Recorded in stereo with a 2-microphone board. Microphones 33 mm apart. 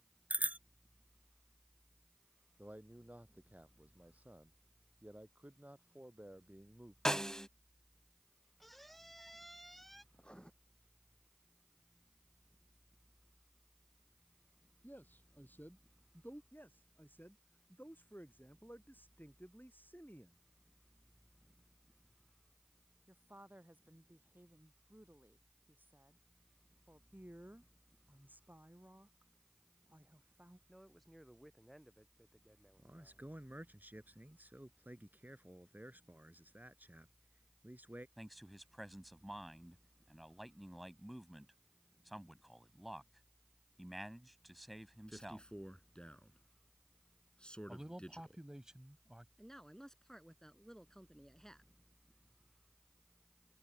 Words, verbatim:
Though I knew not the cat was my son, yet I could not forbear being moved. Yes, I said. Those yes, I said. Those, for example, are distinctively simian. Your father has been behaving brutally, he said. For here, on Spy Rock, I have found... No, it was near the width and end of it that the dead man was found. Us going merchant ships ain't so plaguey careful of their spars as that chap. At least wait... Thanks to his presence of mind and a lightning-like movement, some would call it luck, he managed to save himself. fifty-four down. Sort of a little digital. Population... And now I must part with that little company I had.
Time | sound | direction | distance
0.3 | a bicycle bell | 55° right (ahead or behind) | ?
2.6 | a man speaking | 55° right (ahead or behind) | ?
7.0 | a snare drum | 20° left (ahead or behind) | ?
8.6 | a squeak | 5° left (ahead or behind) | ?
10.1 | writing | 30° left (ahead or behind) | ?
14.8 | a man speaking | 80° left | ?
16.5 | a man speaking | 85° left | ?
23.1 | a woman speaking | 75° right (ahead or behind) | ?
27.1 | a woman speaking | 65° right (ahead or behind) | ?
30.7 | a man speaking | 5° left (ahead or behind) | ?
32.8 | a man speaking | 70° right (ahead or behind) | ?
38.2 | a man speaking | centre (ahead or behind) | ?
45.1 | a man speaking | 30° left (ahead or behind) | ?
47.7 | a man speaking | 20° right (ahead or behind) | ?
49.4 | a man speaking | 15° left (ahead or behind) | ?